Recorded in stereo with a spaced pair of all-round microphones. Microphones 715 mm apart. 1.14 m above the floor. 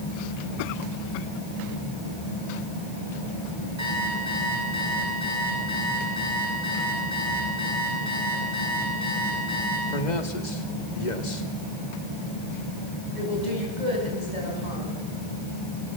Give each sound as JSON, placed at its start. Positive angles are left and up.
{"t": 3.8, "sound": "an alarm clock", "side_deg": -20, "distance_m": 8.5}
{"t": 9.9, "sound": "a man speaking", "side_deg": 80, "distance_m": 2.5}
{"t": 13.2, "sound": "a woman speaking", "side_deg": -85, "distance_m": 9.0}